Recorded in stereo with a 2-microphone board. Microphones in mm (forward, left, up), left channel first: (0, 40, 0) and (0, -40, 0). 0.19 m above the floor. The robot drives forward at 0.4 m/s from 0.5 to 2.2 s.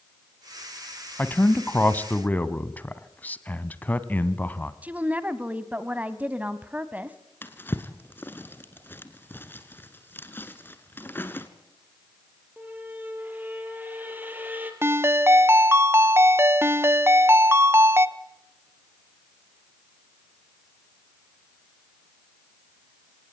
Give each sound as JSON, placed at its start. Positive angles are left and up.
{"t": 1.2, "sound": "a man speaking", "side_deg": 25, "distance_m": 1.0}
{"t": 4.8, "sound": "a woman speaking", "side_deg": -20, "distance_m": 1.0}
{"t": 7.4, "sound": "a drawer", "side_deg": 25, "distance_m": 1.6}
{"t": 12.6, "sound": "a squeak", "side_deg": -25, "distance_m": 2.5}
{"t": 14.8, "sound": "a ringtone", "side_deg": -35, "distance_m": 0.8}